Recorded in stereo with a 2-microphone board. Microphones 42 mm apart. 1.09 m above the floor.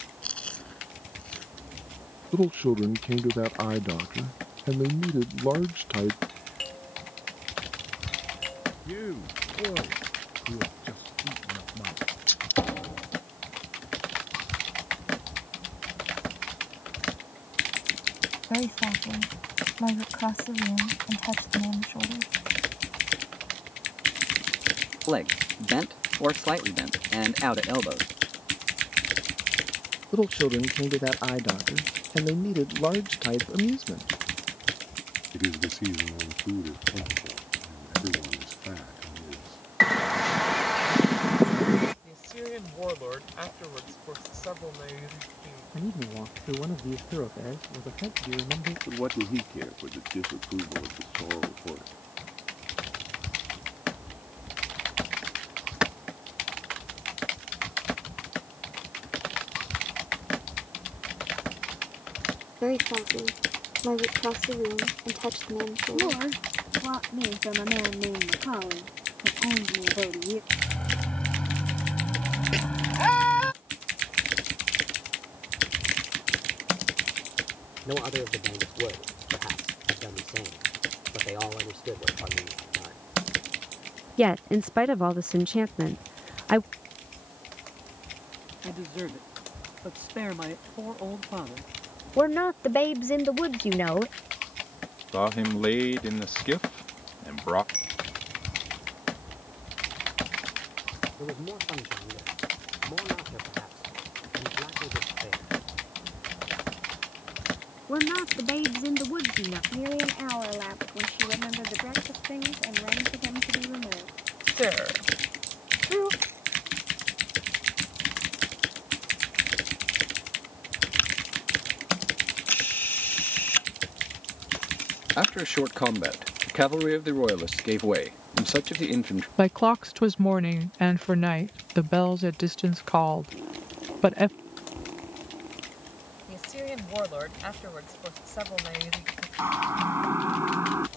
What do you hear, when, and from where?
0.2 s chewing: 30° left (ahead or behind)
2.3 s a man speaking: 50° right (ahead or behind)
6.3 s a doorbell: 10° left (ahead or behind)
8.8 s a man speaking: 50° left (ahead or behind)
12.3 s a gunshot: 60° left (ahead or behind)
18.5 s a woman speaking: 65° left (ahead or behind)
25.1 s a man speaking: 30° right (ahead or behind)
30.1 s a man speaking: 25° left (ahead or behind)
35.3 s a man speaking: 5° right (ahead or behind)
39.8 s a bird: centre (ahead or behind)
42.0 s a woman speaking: 10° left (ahead or behind)
45.7 s a man speaking: 25° left (ahead or behind)
48.9 s a man speaking: 15° left (ahead or behind)
55.8 s a clap: 25° right (ahead or behind)
62.6 s a woman speaking: 25° right (ahead or behind)
65.9 s a woman speaking: 70° right (ahead or behind)
70.5 s a siren: 25° left (ahead or behind); by 73.5 s 35° left (ahead or behind)
72.5 s chopping: 10° right (ahead or behind)
77.8 s a man speaking: 30° right (ahead or behind)
84.2 s a woman speaking: 30° right (ahead or behind)
86.7 s a finger snap: 75° left (ahead or behind)
88.6 s a man speaking: 45° right (ahead or behind)
92.2 s a woman speaking: 55° left (ahead or behind)
95.1 s a man speaking: 35° left (ahead or behind)
97.7 s a chime: 30° right (ahead or behind)
101.2 s a man speaking: 25° right (ahead or behind)
107.9 s a woman speaking: 60° left (ahead or behind)
109.7 s a woman speaking: 50° right (ahead or behind)
114.4 s a woman speaking: 40° right (ahead or behind)
116.2 s breaking glass: 85° right
121.0 s a camera shutter: 55° left (ahead or behind)
125.2 s a man speaking: 20° right (ahead or behind)
129.4 s a woman speaking: 15° right (ahead or behind)
133.3 s a splash: 65° right (ahead or behind)
136.3 s a woman speaking: centre (ahead or behind)
139.4 s a siren: 80° right